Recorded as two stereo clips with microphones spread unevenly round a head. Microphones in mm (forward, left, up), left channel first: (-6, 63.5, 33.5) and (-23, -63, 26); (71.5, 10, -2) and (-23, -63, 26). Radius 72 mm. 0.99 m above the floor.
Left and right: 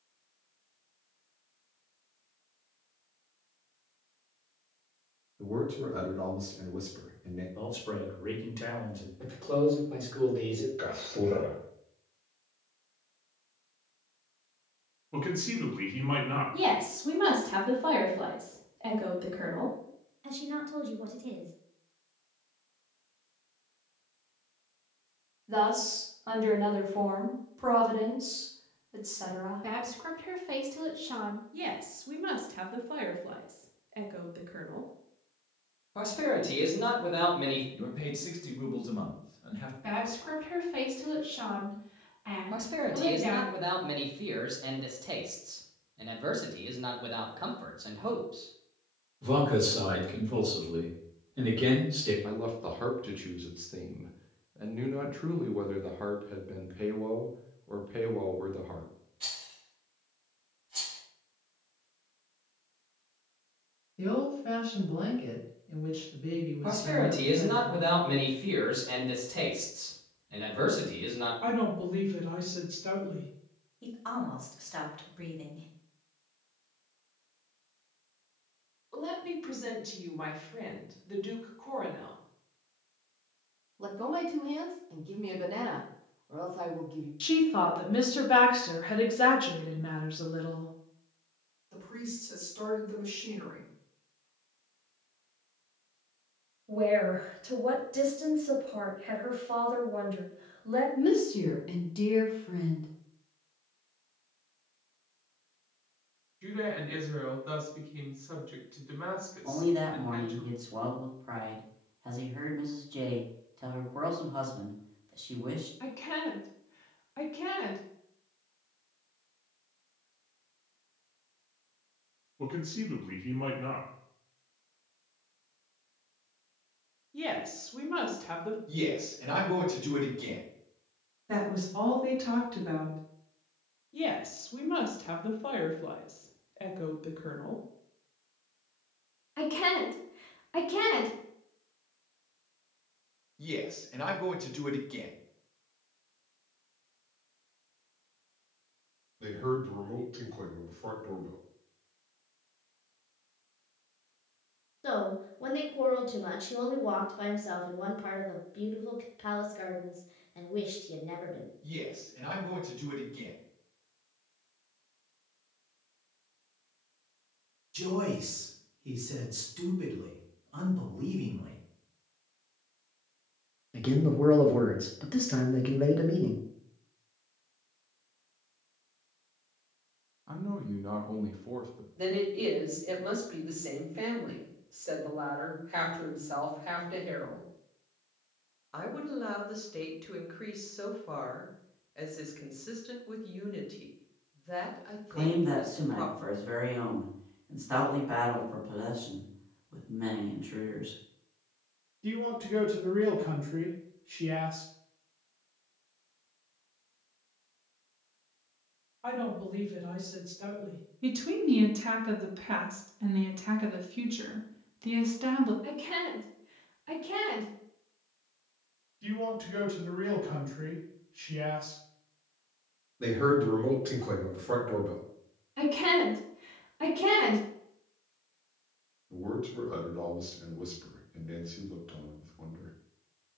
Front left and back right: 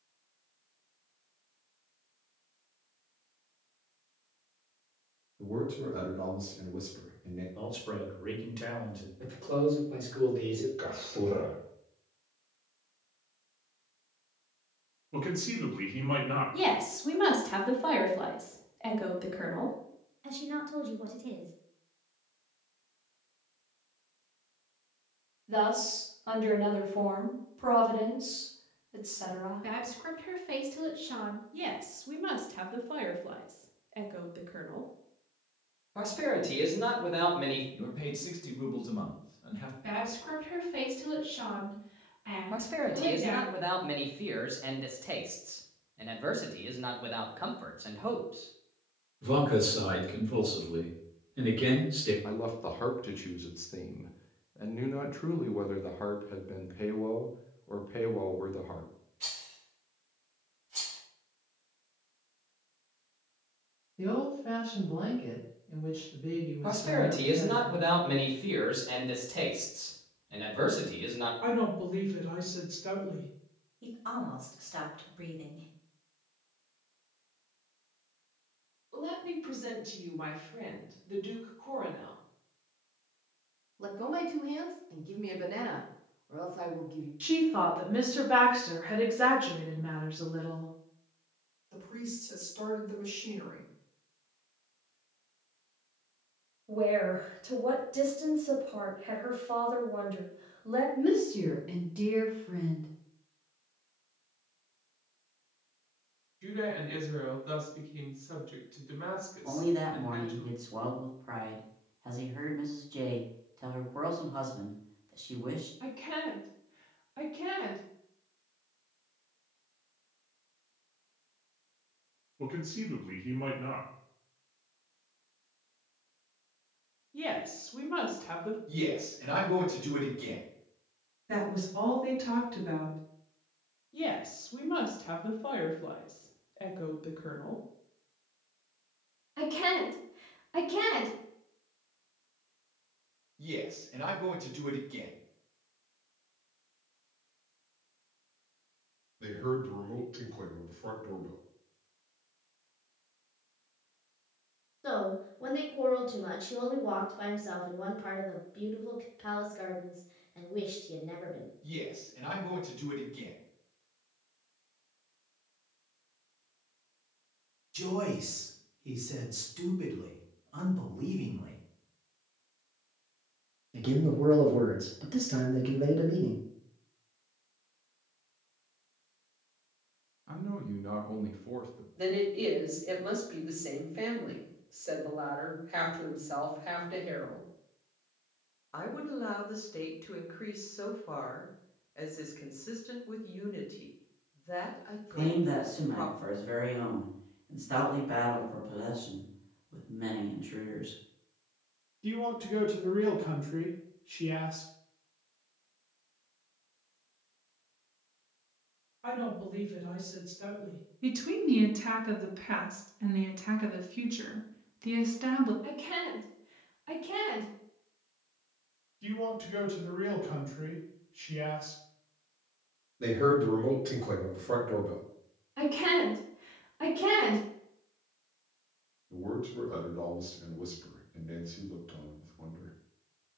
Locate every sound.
5.4 s a man speaking: 135° right, 1.6 m
7.5 s a man speaking: 50° left, 0.8 m
9.2 s a man speaking: 175° right, 1.3 m
10.8 s a man speaking: 115° right, 1.2 m
15.1 s a man speaking: 175° right, 1.1 m
16.5 s a woman speaking: 45° right, 1.1 m
20.2 s a woman speaking: 110° right, 0.5 m
25.5 s a woman speaking: 150° right, 1.0 m
29.6 s a woman speaking: 160° right, 0.7 m
31.5 s a woman speaking: 110° right, 0.5 m
36.0 s a man speaking: 110° left, 0.8 m
37.7 s a man speaking: 35° left, 0.6 m
39.8 s a woman speaking: 170° right, 1.7 m
42.5 s a man speaking: 60° right, 0.6 m
49.2 s a man speaking: 150° right, 1.4 m
52.2 s a man speaking: 20° right, 0.5 m
59.2 s a rattle: 145° right, 1.2 m
64.0 s a woman speaking: 105° left, 0.9 m
66.6 s a man speaking: 105° right, 1.5 m
71.4 s a woman speaking: 145° right, 1.3 m
73.8 s a woman speaking: 170° left, 1.2 m
78.9 s a woman speaking: 175° left, 1.3 m
83.8 s a woman speaking: 140° right, 0.9 m
87.2 s a woman speaking: 130° left, 0.6 m
91.7 s a woman speaking: 120° right, 1.8 m
96.7 s a woman speaking: 110° right, 1.7 m
101.0 s a woman speaking: 125° left, 0.6 m
106.4 s a woman speaking: 170° right, 2.0 m
109.4 s a man speaking: 85° right, 0.8 m
115.8 s a woman speaking: 150° left, 0.5 m
122.4 s a man speaking: 145° right, 1.2 m
127.1 s a woman speaking: straight ahead, 0.7 m
128.7 s a man speaking: 155° right, 1.5 m
131.3 s a woman speaking: 155° right, 1.7 m
133.9 s a woman speaking: 50° left, 0.5 m
139.4 s a woman speaking: 150° left, 0.8 m
143.4 s a man speaking: 170° left, 0.6 m
149.2 s a man speaking: 135° right, 1.6 m
154.8 s a woman speaking: 110° left, 0.5 m
161.6 s a man speaking: 105° right, 1.7 m
167.7 s a man speaking: 115° right, 1.3 m
173.7 s a man speaking: 165° left, 0.6 m
180.3 s a man speaking: 160° right, 0.5 m
182.0 s a woman speaking: 115° right, 1.6 m
188.7 s a woman speaking: 10° right, 0.7 m
195.1 s a man speaking: 170° right, 1.9 m
202.0 s a man speaking: 100° right, 1.6 m
209.0 s a woman speaking: 150° right, 1.7 m
211.0 s a woman speaking: 130° right, 0.6 m
215.6 s a woman speaking: 110° right, 1.9 m
219.0 s a man speaking: 105° right, 1.8 m
223.0 s a man speaking: 170° right, 1.3 m
225.6 s a woman speaking: 80° right, 1.1 m
229.1 s a man speaking: straight behind, 1.5 m